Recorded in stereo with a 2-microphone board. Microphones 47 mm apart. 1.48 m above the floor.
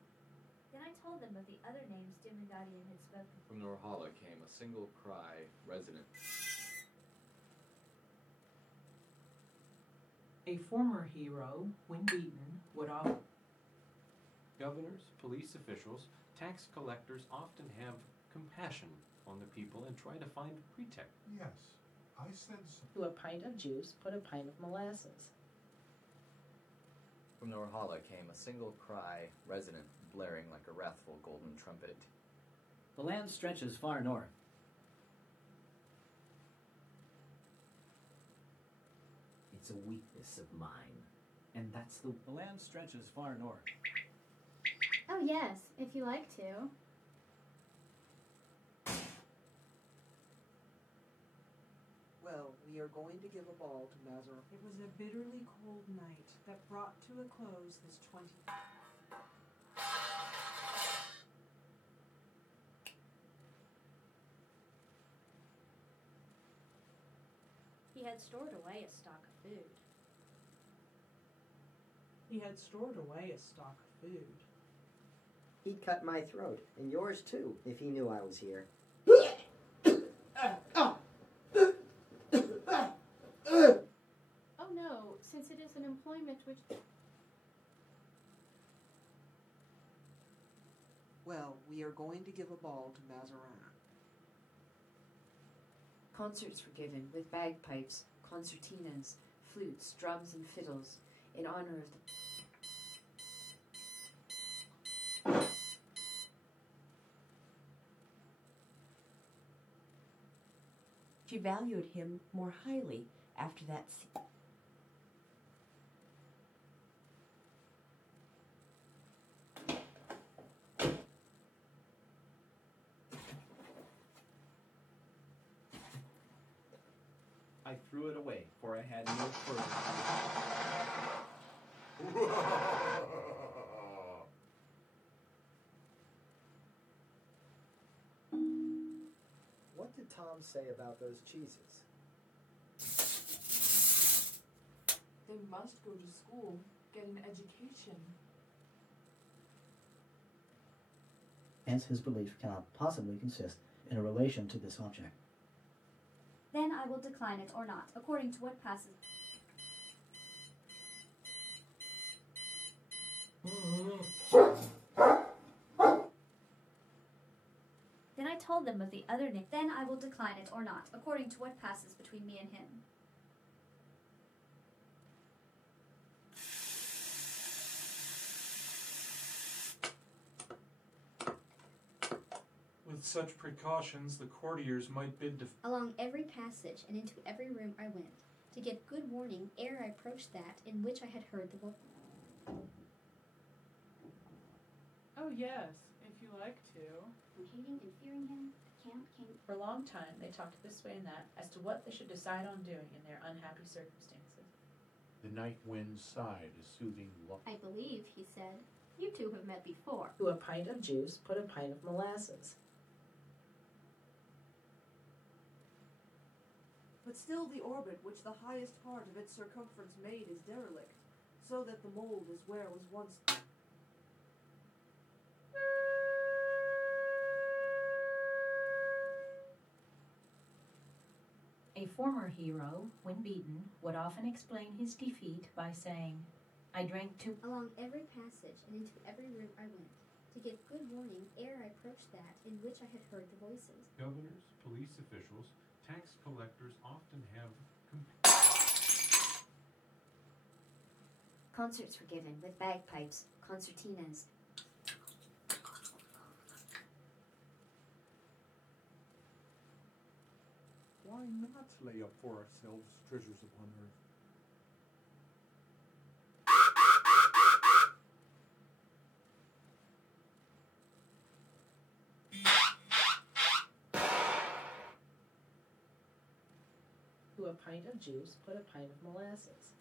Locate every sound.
0.7 s a woman speaking: 60° left (ahead or behind), 1.2 m
3.5 s a man speaking: 30° right (ahead or behind), 0.7 m
6.1 s a squeak: centre (ahead or behind), 0.6 m
10.5 s a woman speaking: 10° right (ahead or behind), 1.1 m
12.1 s tapping: 10° left (ahead or behind), 0.9 m
14.6 s a man speaking: 5° right (ahead or behind), 0.8 m
21.2 s a man speaking: 25° left (ahead or behind), 1.7 m
22.9 s a woman speaking: 25° left (ahead or behind), 0.5 m
27.4 s a man speaking: 60° left (ahead or behind), 0.5 m
33.0 s a man speaking: 40° left (ahead or behind), 0.7 m
39.5 s a man speaking: 35° left (ahead or behind), 0.8 m
42.3 s a man speaking: 75° right (ahead or behind), 0.6 m
43.7 s a bird: 20° left (ahead or behind), 0.8 m
45.1 s a woman speaking: 65° right (ahead or behind), 0.5 m
48.9 s a gunshot: 55° left (ahead or behind), 1.1 m
52.2 s a woman speaking: 40° right (ahead or behind), 1.0 m
54.5 s a woman speaking: 75° left (ahead or behind), 1.3 m
58.5 s dishes clattering: 30° right (ahead or behind), 0.8 m
62.9 s a finger snap: 50° left (ahead or behind), 0.5 m
68.0 s a woman speaking: 25° right (ahead or behind), 0.7 m
72.3 s a woman speaking: 85° left, 1.2 m
75.7 s a man speaking: 70° left (ahead or behind), 0.7 m
79.1 s a shout: 35° left (ahead or behind), 0.6 m
84.6 s a woman speaking: 50° left (ahead or behind), 0.8 m
86.7 s footsteps: 15° right (ahead or behind), 1.6 m
91.2 s a woman speaking: 15° right (ahead or behind), 0.6 m
96.1 s a woman speaking: 80° left, 0.9 m
102.1 s an alarm clock: 5° right (ahead or behind), 0.8 m
105.2 s a thud: 20° left (ahead or behind), 1.0 m
111.3 s a woman speaking: 25° right (ahead or behind), 0.7 m
114.2 s a pop: 5° right (ahead or behind), 0.6 m
119.6 s a door slam: 50° right (ahead or behind), 0.6 m
123.1 s a splash: 70° left (ahead or behind), 1.0 m
127.7 s a man speaking: 50° left (ahead or behind), 1.0 m
129.1 s sawing: 10° left (ahead or behind), 2 m
132.0 s laughter: 60° left (ahead or behind), 1.0 m
138.3 s a ringtone: 45° left (ahead or behind), 0.7 m
139.7 s a man speaking: 55° right (ahead or behind), 0.6 m
142.8 s tape being pulled: 30° right (ahead or behind), 1.1 m
145.3 s a woman speaking: 80° left, 1.1 m
151.7 s a man speaking: 30° left (ahead or behind), 1.5 m
156.5 s a woman speaking: 55° left (ahead or behind), 0.6 m
159.0 s an alarm clock: 55° left (ahead or behind), 1.3 m
163.4 s a dog barking: 25° right (ahead or behind), 1.8 m
168.2 s a woman speaking: centre (ahead or behind), 0.7 m
169.5 s a woman speaking: 15° right (ahead or behind), 1.4 m
176.3 s a running tap: 15° left (ahead or behind), 0.7 m
179.8 s chopping: 5° right (ahead or behind), 0.6 m
182.8 s a man speaking: 30° right (ahead or behind), 1.1 m
185.6 s a woman speaking: 15° right (ahead or behind), 0.8 m
191.8 s a sliding door: 80° left, 0.6 m
195.2 s a woman speaking: 35° left (ahead or behind), 0.9 m
197.4 s a woman speaking: 15° right (ahead or behind), 1.1 m
199.5 s a woman speaking: 25° right (ahead or behind), 1.4 m
205.2 s a man speaking: 15° left (ahead or behind), 1.0 m
207.5 s a woman speaking: 60° right (ahead or behind), 0.8 m
210.2 s a woman speaking: 65° left (ahead or behind), 1.1 m
217.1 s a woman speaking: 65° left (ahead or behind), 0.6 m
223.3 s a snare drum: 20° right (ahead or behind), 0.7 m
225.5 s a flute: centre (ahead or behind), 1.3 m
231.8 s a woman speaking: 10° left (ahead or behind), 1.6 m
237.4 s a woman speaking: 70° left (ahead or behind), 0.6 m
244.0 s a man speaking: 10° left (ahead or behind), 1.7 m
248.2 s breaking glass: 10° right (ahead or behind), 0.7 m
251.5 s a woman speaking: 70° left (ahead or behind), 0.9 m
254.6 s chewing: 5° right (ahead or behind), 0.9 m
261.0 s a man speaking: 70° left (ahead or behind), 0.5 m
266.5 s an alarm: 20° left (ahead or behind), 1.8 m
272.3 s an alarm: 20° left (ahead or behind), 1.4 m
273.9 s an explosion: 30° right (ahead or behind), 0.8 m
277.4 s a woman speaking: 25° right (ahead or behind), 1.3 m